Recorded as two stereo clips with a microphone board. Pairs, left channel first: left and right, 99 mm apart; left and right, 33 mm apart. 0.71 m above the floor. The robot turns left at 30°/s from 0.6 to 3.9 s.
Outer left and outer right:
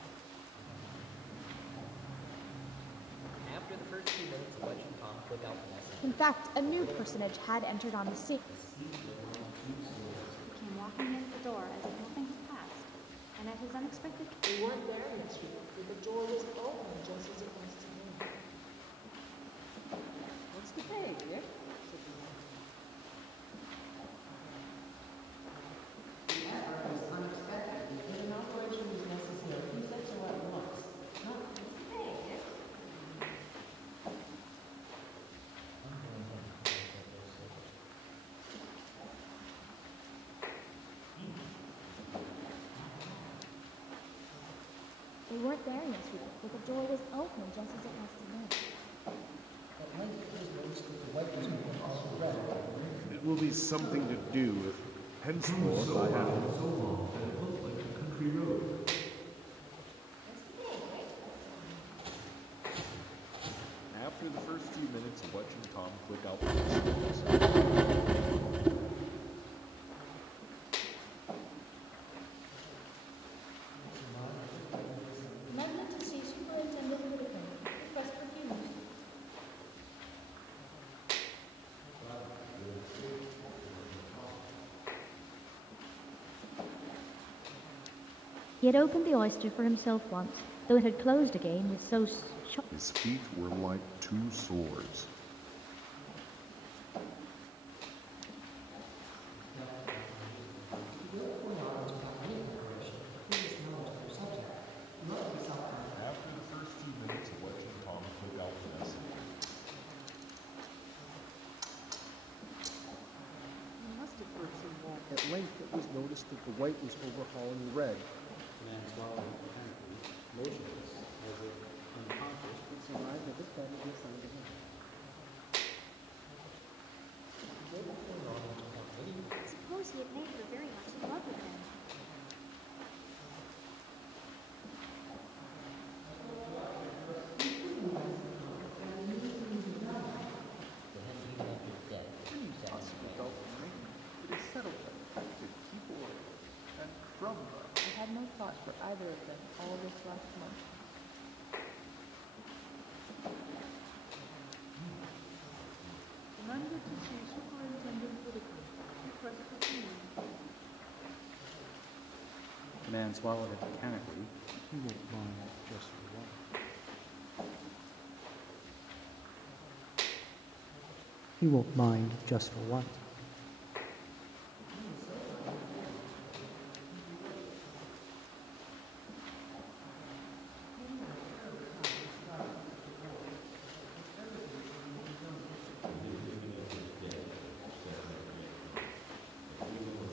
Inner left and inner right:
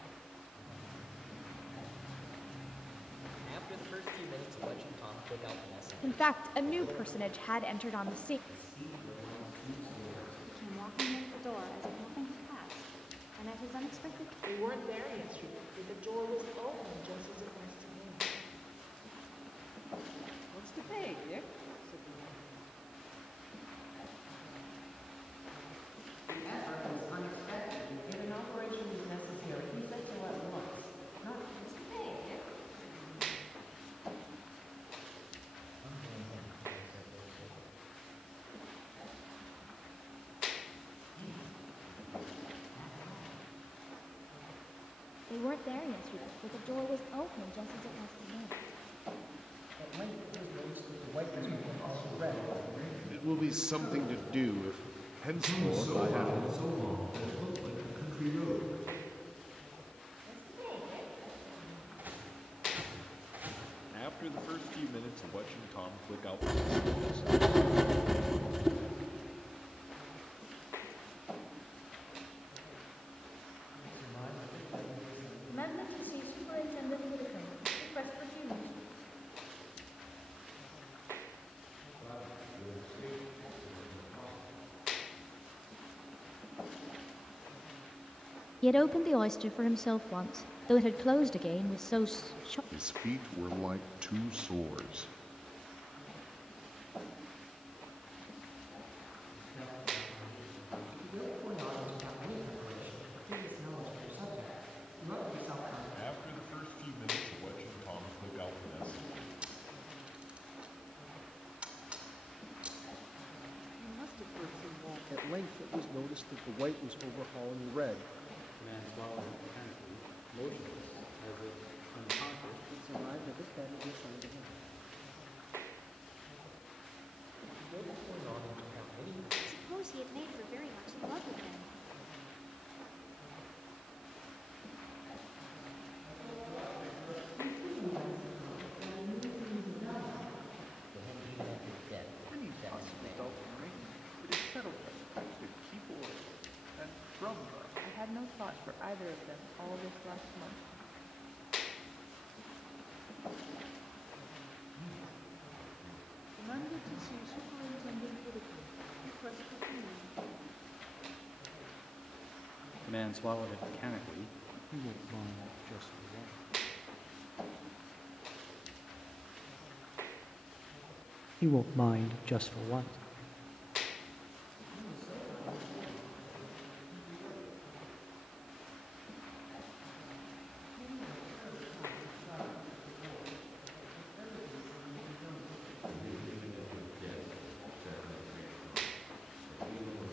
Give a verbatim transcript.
In fact, a new personage had entered on the scene. He came walking in at the door as if nothing had passed, and at his unexpected... They weren't there yet, but the door was open just as it was to him. What's to pay, dear? Said the young man. The effort was unexpected, but an operation was necessary. He said so at once. Not what's to pay, dear? Said the young man. I'm going home, they said hoarsely. Easy, said Peter. Why hide? They weren't there yesterday, but the door was open just as it was to him. At length it was noticed that the whiteness became also red upon the ring. It will be something to do. Henceforth so I have... and so long that it looked like a country road. What's the pay, dear? Said the young man. After the first few minutes of watching Tom flick out... Mister March, said Peter suddenly. Commandment to see Superintendent Whittaker. Request for tea. Glad you're in safety as quickly as possible. He had opened the oyster for himself once, though it had closed again with so sharp... His feet were like two swords. He felt apprehensive. The way point out without any preparation, previous knowledge of their subject, he ought to be self-confident. After the first few minutes of watching Tom click out the message... You must have heard from Walt. At length it was noticed that the white was overhauling the red. The man swallowed mechanically, motionless, as if unconscious. He surmised that this bed would be assigned to him. The other point on was without any... I suppose he had made her very much in love with him. I thought you asked me for... Excuse me, Mister Tom. I was noticing Mister Belmont. The henchman answered steadily. Many possible doubts remain. It is settled that the fact that people and from the... I had no thought for either of them all this last month. Tea, said Peter. Commanded to see Superintendent Whittaker. Request refused. The man swallowed it mechanically. He won't mind just for one. He won't mind just for one. The room was so high and so long that it looked like a country road. Penny had observed Tom in his progress up the walls, but everything seemed in his own way. You didn't give me any gift, said Mister McDonald, as we know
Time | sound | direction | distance
3.5 | a man speaking | 5° right (ahead or behind) | 2.5 m
6.0 | a woman speaking | 40° left (ahead or behind) | 0.6 m
8.5 | a man speaking | 50° left (ahead or behind) | 8 m
10.5 | a woman speaking | 5° left (ahead or behind) | 1.8 m
14.5 | a woman speaking | 45° right (ahead or behind) | 3 m
20.5 | a woman speaking | 35° left (ahead or behind) | 1.5 m
26.3 | a woman speaking | 60° left (ahead or behind) | 8 m
28.1 | a woman speaking | 55° left (ahead or behind) | 5 m
31.6 | a woman speaking | 15° left (ahead or behind) | 5 m
35.8 | a man speaking | 75° right (ahead or behind) | 3.5 m
41.1 | a man speaking | 70° left (ahead or behind) | 7 m
45.3 | a woman speaking | 35° left (ahead or behind) | 0.9 m
49.8 | a man speaking | 75° right (ahead or behind) | 3.5 m
51.3 | a man speaking | 60° left (ahead or behind) | 8.5 m
53.1 | a man speaking | 25° right (ahead or behind) | 1.0 m
55.4 | a man speaking | 20° right (ahead or behind) | 7.5 m
60.2 | a woman speaking | 80° right | 3.5 m
62.0 | footsteps | 65° right (ahead or behind) | 7 m
63.9 | a man speaking | 35° left (ahead or behind) | 1.2 m
66.4 | writing | 10° right (ahead or behind) | 2 m
73.8 | a man speaking | 70° left (ahead or behind) | 5 m
75.5 | a woman speaking | 80° left | 3 m
82.0 | a man speaking | 35° left (ahead or behind) | 9.5 m
88.6 | a woman speaking | 15° left (ahead or behind) | 0.7 m
92.7 | a man speaking | 30° right (ahead or behind) | 0.8 m
99.3 | a man speaking | 55° left (ahead or behind) | 7 m
100.9 | a man speaking | 70° right (ahead or behind) | 7 m
106.0 | a man speaking | 40° left (ahead or behind) | 3.5 m
109.4 | a camera shutter | 40° right (ahead or behind) | 3 m
113.8 | a woman speaking | 35° right (ahead or behind) | 1.8 m
115.1 | a man speaking | 30° right (ahead or behind) | 0.7 m
118.6 | a man speaking | 65° left (ahead or behind) | 2 m
122.7 | a man speaking | 45° right (ahead or behind) | 1.4 m
127.5 | a man speaking | 70° right (ahead or behind) | 3.5 m
129.4 | a woman speaking | 25° right (ahead or behind) | 1.6 m
136.0 | a man speaking | 70° right (ahead or behind) | 7.5 m
137.4 | a woman speaking | 40° right (ahead or behind) | 9 m
140.9 | a man speaking | 70° right (ahead or behind) | 4 m
142.3 | a man speaking | 40° right (ahead or behind) | 1.6 m
147.8 | a woman speaking | 55° right (ahead or behind) | 1.2 m
154.8 | a man speaking | 55° right (ahead or behind) | 5 m
156.4 | a woman speaking | 15° right (ahead or behind) | 1.4 m
162.9 | a man speaking | 30° left (ahead or behind) | 1.0 m
164.7 | a man speaking | 5° left (ahead or behind) | 0.9 m
171.4 | a man speaking | 35° left (ahead or behind) | 0.6 m
174.6 | a man speaking | 30° left (ahead or behind) | 9 m
180.6 | a man speaking | 15° right (ahead or behind) | 4 m
185.9 | a man speaking | 85° right | 7.5 m